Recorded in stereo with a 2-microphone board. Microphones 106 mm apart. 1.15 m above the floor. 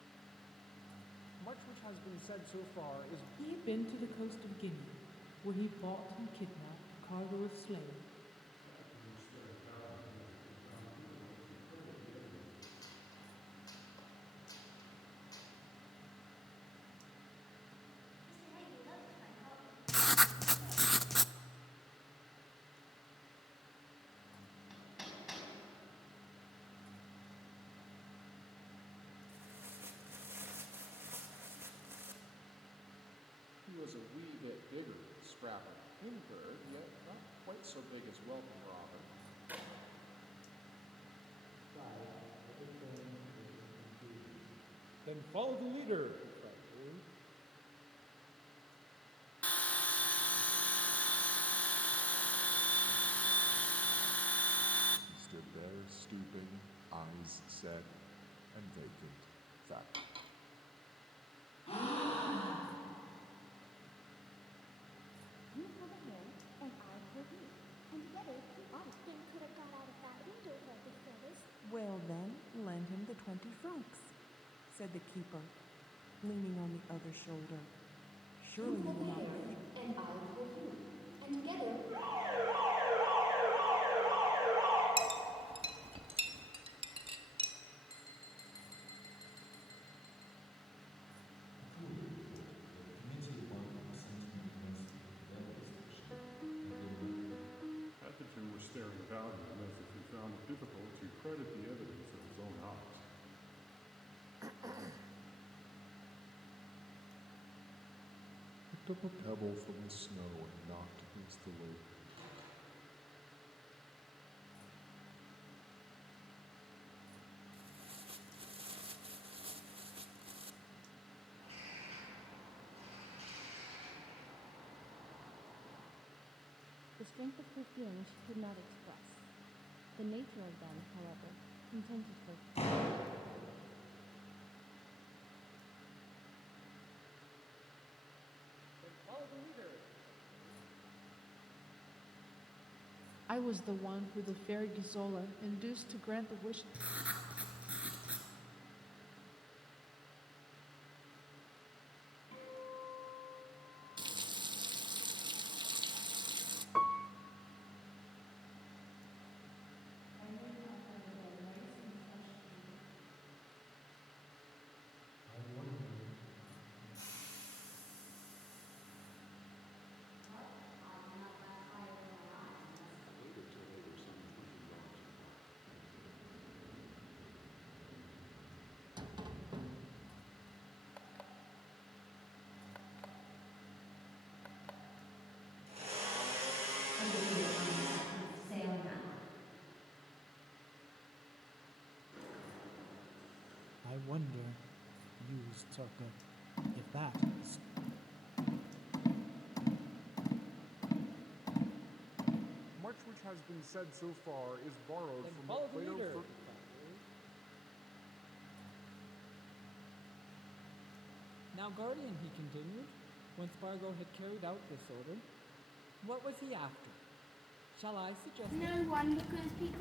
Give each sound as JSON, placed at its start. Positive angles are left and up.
{"t": 1.4, "sound": "a man speaking", "side_deg": 55, "distance_m": 1.2}
{"t": 3.4, "sound": "a woman speaking", "side_deg": 65, "distance_m": 1.6}
{"t": 8.6, "sound": "a man speaking", "side_deg": 80, "distance_m": 8.0}
{"t": 12.6, "sound": "a gunshot", "side_deg": 40, "distance_m": 4.0}
{"t": 18.3, "sound": "a woman speaking", "side_deg": -5, "distance_m": 7.0}
{"t": 19.9, "sound": "writing", "side_deg": 0, "distance_m": 0.5}
{"t": 24.7, "sound": "hammering", "side_deg": -5, "distance_m": 5.5}
{"t": 29.3, "sound": "tearing paper", "side_deg": -20, "distance_m": 2.0}
{"t": 33.7, "sound": "a man speaking", "side_deg": -65, "distance_m": 1.6}
{"t": 39.5, "sound": "a clap", "side_deg": -15, "distance_m": 3.5}
{"t": 41.7, "sound": "a man speaking", "side_deg": -50, "distance_m": 4.5}
{"t": 45.1, "sound": "a man speaking", "side_deg": -80, "distance_m": 0.9}
{"t": 49.4, "sound": "a bell", "side_deg": 15, "distance_m": 0.7}
{"t": 55.1, "sound": "a man speaking", "side_deg": -55, "distance_m": 0.9}
{"t": 59.9, "sound": "cutlery clinking", "side_deg": -55, "distance_m": 0.7}
{"t": 61.7, "sound": "a gasp", "side_deg": 70, "distance_m": 6.5}
{"t": 65.5, "sound": "a woman speaking", "side_deg": 35, "distance_m": 1.8}
{"t": 69.1, "sound": "a woman speaking", "side_deg": -40, "distance_m": 1.1}
{"t": 71.6, "sound": "a woman speaking", "side_deg": 20, "distance_m": 0.8}
{"t": 78.5, "sound": "a woman speaking", "side_deg": -50, "distance_m": 5.0}
{"t": 81.9, "sound": "an alarm", "side_deg": -40, "distance_m": 6.0}
{"t": 85.0, "sound": "a clink", "side_deg": -60, "distance_m": 1.5}
{"t": 87.9, "sound": "tapping", "side_deg": 35, "distance_m": 6.0}
{"t": 91.6, "sound": "a man speaking", "side_deg": 75, "distance_m": 6.0}
{"t": 96.1, "sound": "a piano", "side_deg": -5, "distance_m": 0.6}
{"t": 98.0, "sound": "a man speaking", "side_deg": -20, "distance_m": 2.0}
{"t": 104.4, "sound": "throat clearing", "side_deg": -35, "distance_m": 0.6}
{"t": 108.7, "sound": "a man speaking", "side_deg": -60, "distance_m": 1.5}
{"t": 111.9, "sound": "a microwave", "side_deg": -60, "distance_m": 9.0}
{"t": 117.5, "sound": "tearing paper", "side_deg": -60, "distance_m": 1.1}
{"t": 121.3, "sound": "a bird", "side_deg": -75, "distance_m": 8.5}
{"t": 127.0, "sound": "a woman speaking", "side_deg": -50, "distance_m": 0.5}
{"t": 132.6, "sound": "a door slam", "side_deg": 85, "distance_m": 5.5}
{"t": 138.8, "sound": "a man speaking", "side_deg": -30, "distance_m": 1.8}
{"t": 143.3, "sound": "a woman speaking", "side_deg": -10, "distance_m": 0.8}
{"t": 146.7, "sound": "writing", "side_deg": -15, "distance_m": 2.5}
{"t": 152.3, "sound": "a guitar", "side_deg": 70, "distance_m": 7.0}
{"t": 154.0, "sound": "a running tap", "side_deg": -45, "distance_m": 0.6}
{"t": 156.8, "sound": "a piano", "side_deg": -5, "distance_m": 0.6}
{"t": 160.2, "sound": "a woman speaking", "side_deg": 40, "distance_m": 10.0}
{"t": 165.3, "sound": "a man speaking", "side_deg": 20, "distance_m": 5.5}
{"t": 166.9, "sound": "a hiss", "side_deg": 35, "distance_m": 8.5}
{"t": 170.2, "sound": "a woman speaking", "side_deg": -30, "distance_m": 9.5}
{"t": 173.1, "sound": "a man speaking", "side_deg": 80, "distance_m": 4.0}
{"t": 175.7, "sound": "a sliding door", "side_deg": -45, "distance_m": 0.8}
{"t": 181.0, "sound": "an alarm clock", "side_deg": 15, "distance_m": 1.6}
{"t": 185.7, "sound": "a blender", "side_deg": -85, "distance_m": 8.5}
{"t": 187.0, "sound": "a woman speaking", "side_deg": 0, "distance_m": 7.0}
{"t": 192.1, "sound": "a sliding door", "side_deg": -5, "distance_m": 6.0}
{"t": 193.8, "sound": "a man speaking", "side_deg": -70, "distance_m": 0.6}
{"t": 196.6, "sound": "a rattle", "side_deg": 35, "distance_m": 1.3}
{"t": 202.8, "sound": "a man speaking", "side_deg": -25, "distance_m": 0.7}
{"t": 205.2, "sound": "a man speaking", "side_deg": -60, "distance_m": 0.6}
{"t": 211.5, "sound": "a man speaking", "side_deg": -55, "distance_m": 0.8}
{"t": 218.4, "sound": "a child speaking", "side_deg": 0, "distance_m": 0.5}